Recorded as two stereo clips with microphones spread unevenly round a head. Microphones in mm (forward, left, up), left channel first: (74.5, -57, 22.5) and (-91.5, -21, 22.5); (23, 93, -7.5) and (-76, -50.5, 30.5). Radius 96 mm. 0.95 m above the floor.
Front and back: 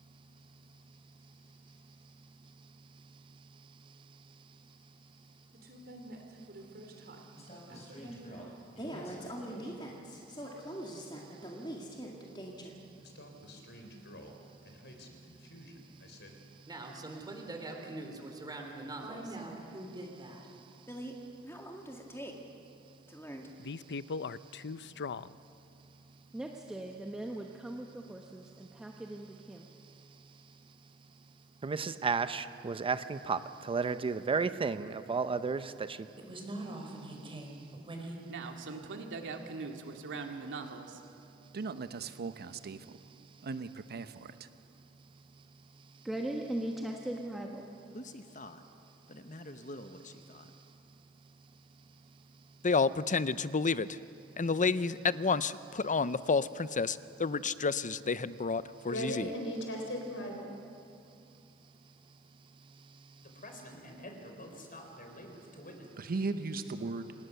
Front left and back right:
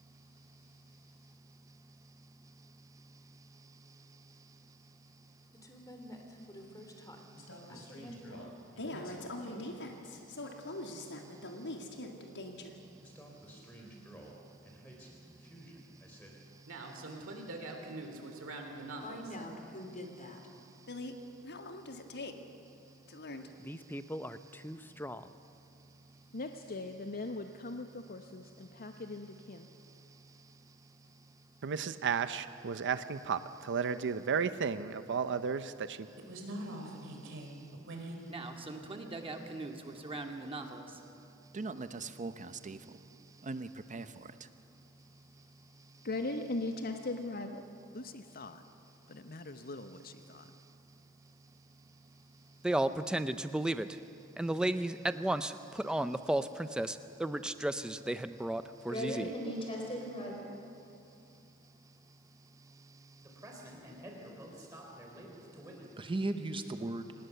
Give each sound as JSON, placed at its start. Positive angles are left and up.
{"t": 5.5, "sound": "a woman speaking", "azimuth_deg": 125, "distance_m": 3.5}
{"t": 7.3, "sound": "a man speaking", "azimuth_deg": 50, "distance_m": 5.5}
{"t": 8.8, "sound": "a woman speaking", "azimuth_deg": 55, "distance_m": 2.0}
{"t": 13.0, "sound": "a man speaking", "azimuth_deg": -30, "distance_m": 4.0}
{"t": 16.7, "sound": "a man speaking", "azimuth_deg": -125, "distance_m": 3.5}
{"t": 19.0, "sound": "a woman speaking", "azimuth_deg": 100, "distance_m": 3.5}
{"t": 20.9, "sound": "a woman speaking", "azimuth_deg": 65, "distance_m": 1.9}
{"t": 23.6, "sound": "a man speaking", "azimuth_deg": -20, "distance_m": 0.5}
{"t": 26.3, "sound": "a woman speaking", "azimuth_deg": 80, "distance_m": 0.9}
{"t": 31.6, "sound": "a man speaking", "azimuth_deg": -135, "distance_m": 0.8}
{"t": 36.2, "sound": "a woman speaking", "azimuth_deg": -130, "distance_m": 5.0}
{"t": 38.3, "sound": "a man speaking", "azimuth_deg": 175, "distance_m": 2.0}
{"t": 41.5, "sound": "a man speaking", "azimuth_deg": -175, "distance_m": 1.0}
{"t": 46.0, "sound": "a woman speaking", "azimuth_deg": 80, "distance_m": 1.2}
{"t": 47.9, "sound": "a man speaking", "azimuth_deg": 35, "distance_m": 0.9}
{"t": 52.6, "sound": "a man speaking", "azimuth_deg": -30, "distance_m": 0.5}
{"t": 58.9, "sound": "a woman speaking", "azimuth_deg": -10, "distance_m": 4.5}
{"t": 63.2, "sound": "a man speaking", "azimuth_deg": -50, "distance_m": 4.0}
{"t": 66.0, "sound": "a man speaking", "azimuth_deg": 170, "distance_m": 1.1}